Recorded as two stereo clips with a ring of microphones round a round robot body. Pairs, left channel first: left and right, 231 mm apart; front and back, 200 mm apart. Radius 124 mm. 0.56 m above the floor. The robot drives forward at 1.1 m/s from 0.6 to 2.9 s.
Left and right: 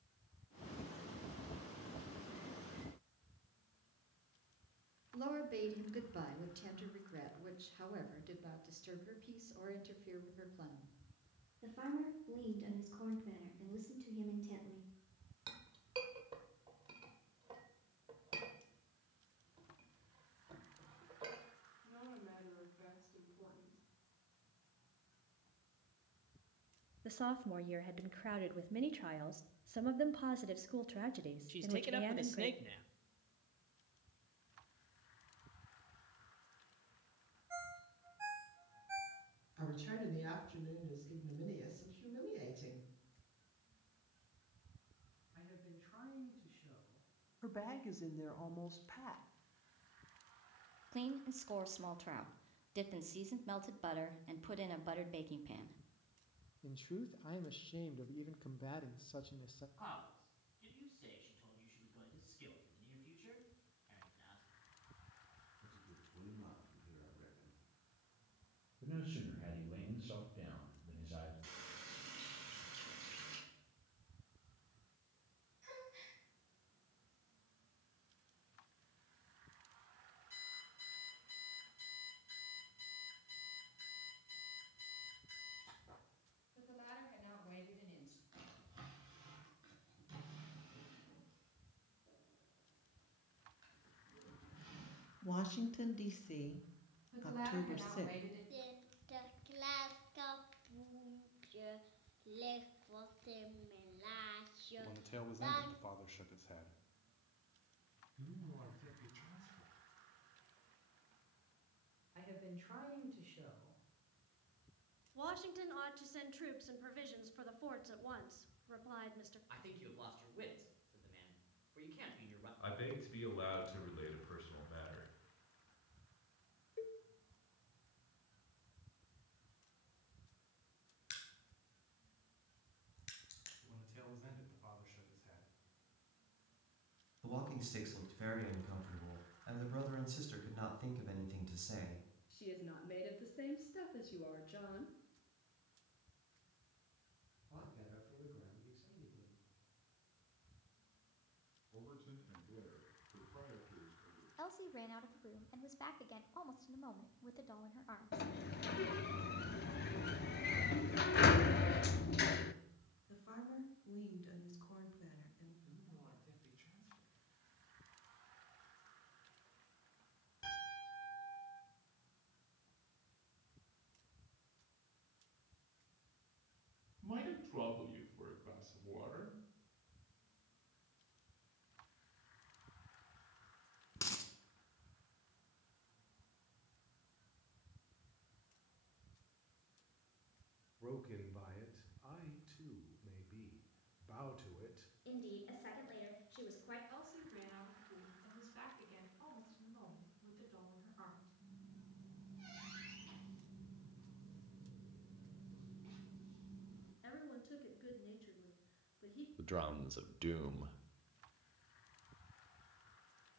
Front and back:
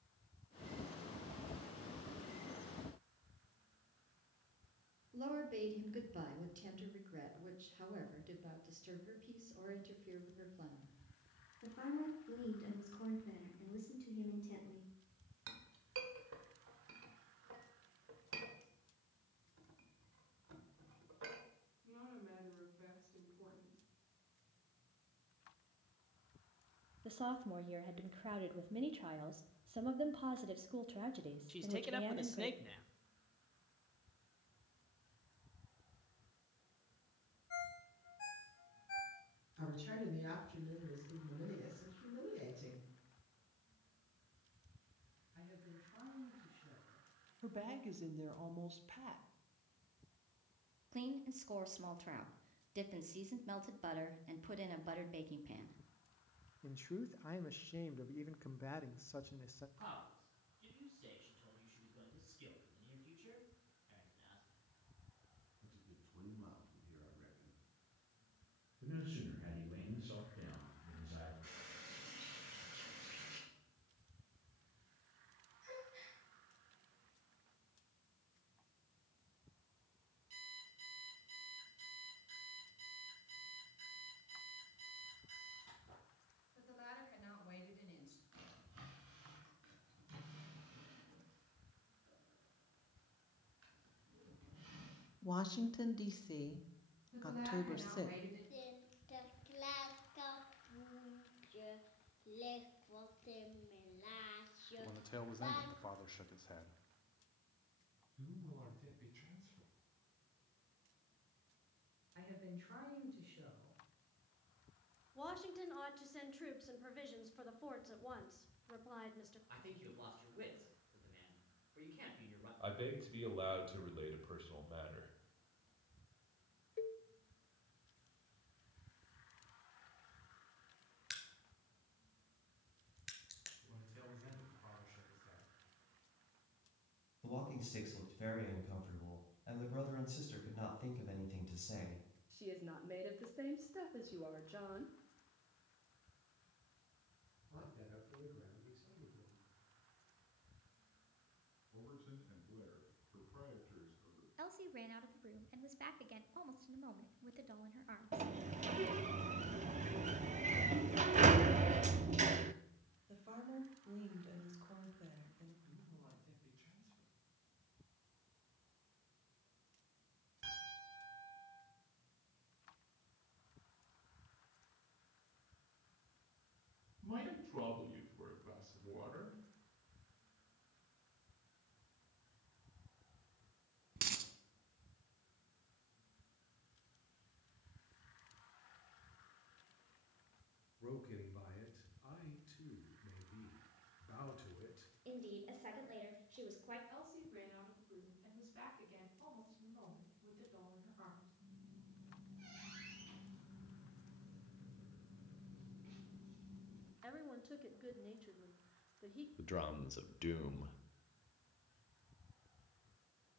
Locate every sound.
5.1 s a woman speaking: 135° right, 1.8 m
11.6 s a woman speaking: 35° right, 1.8 m
15.5 s a clink: 160° right, 1.4 m
21.8 s a woman speaking: 165° right, 6.5 m
27.1 s a woman speaking: 125° right, 0.9 m
31.5 s a man speaking: 95° right, 0.7 m
37.5 s a ringtone: 10° right, 2 m
39.6 s a woman speaking: 135° right, 8 m
45.3 s a man speaking: 125° right, 7 m
47.4 s a woman speaking: 160° left, 1.2 m
50.9 s a woman speaking: 140° right, 0.9 m
56.6 s a man speaking: 60° left, 0.7 m
59.8 s a man speaking: 175° left, 6.5 m
65.6 s a man speaking: 155° right, 5.5 m
68.8 s a man speaking: 155° right, 2.5 m
71.4 s a running tap: 125° right, 4 m
75.6 s a gasp: 135° right, 6.5 m
80.3 s an alarm clock: 170° right, 6.5 m
86.5 s a woman speaking: 30° left, 3 m
88.3 s a drawer: 165° right, 4.5 m
95.2 s a woman speaking: 55° left, 1.2 m
97.1 s a woman speaking: 125° right, 4.5 m
98.5 s singing: 50° right, 1.0 m
104.8 s a man speaking: 50° left, 1.0 m
108.2 s a man speaking: 135° right, 4 m
112.2 s a man speaking: 145° right, 2 m
115.2 s a woman speaking: 90° right, 1.1 m
119.5 s a man speaking: 135° right, 3 m
122.6 s a man speaking: 115° left, 2.5 m
126.8 s a cowbell: 40° left, 1.0 m
131.1 s a crack: 90° left, 2.5 m
133.6 s a man speaking: 150° right, 5.5 m
137.2 s a man speaking: 60° right, 3 m
142.3 s a woman speaking: 110° left, 1.3 m
147.5 s a man speaking: 155° right, 4.5 m
151.7 s a man speaking: 160° right, 6.5 m
154.4 s a woman speaking: 160° left, 1.0 m
158.1 s a sliding door: 130° left, 0.5 m
163.1 s a woman speaking: 125° left, 2 m
165.6 s a man speaking: 175° right, 7.5 m
170.4 s a piano: 165° left, 5 m
177.0 s a man speaking: 150° right, 5 m
184.0 s a dropped coin: 165° left, 0.5 m
190.8 s a man speaking: 5° right, 1.3 m
195.1 s a woman speaking: 130° left, 1.6 m
196.9 s a woman speaking: 130° right, 7 m
201.4 s a squeak: 160° right, 6.5 m
207.0 s a woman speaking: 95° left, 1.6 m
209.4 s a man speaking: 35° right, 0.8 m